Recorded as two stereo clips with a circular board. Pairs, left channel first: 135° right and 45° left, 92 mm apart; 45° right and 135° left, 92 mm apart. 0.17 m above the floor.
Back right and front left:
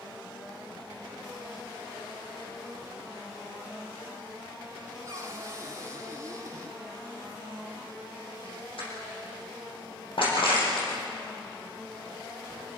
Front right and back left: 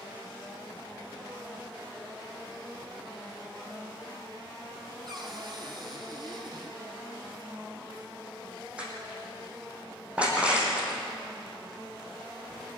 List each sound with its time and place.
5.1 s a cupboard door: 100° left, 3 m
8.8 s crushing: 145° right, 6.5 m